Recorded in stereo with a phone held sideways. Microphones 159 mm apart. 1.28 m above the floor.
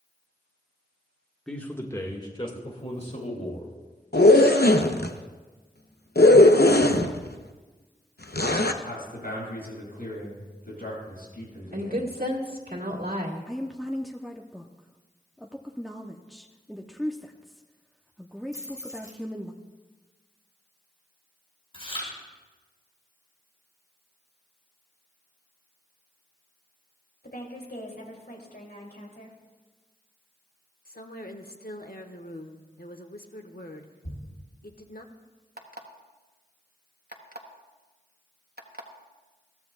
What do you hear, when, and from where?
1.5 s a man speaking: 5° left (ahead or behind), 1.5 m; by 3.7 s 50° left (ahead or behind), 3.5 m
4.1 s a zipper: 80° left, 0.8 m
8.8 s a man speaking: 80° left, 7.5 m
11.7 s a woman speaking: 75° right (ahead or behind), 1.9 m
13.5 s a woman speaking: centre (ahead or behind), 0.7 m
18.5 s keys jangling: 20° right (ahead or behind), 3 m
21.7 s chewing: 35° left (ahead or behind), 5 m
27.2 s a woman speaking: 70° left (ahead or behind), 3 m
30.9 s a woman speaking: 70° left (ahead or behind), 1.3 m
34.0 s a thud: 55° left (ahead or behind), 3 m
35.6 s an alarm clock: 75° right (ahead or behind), 1.3 m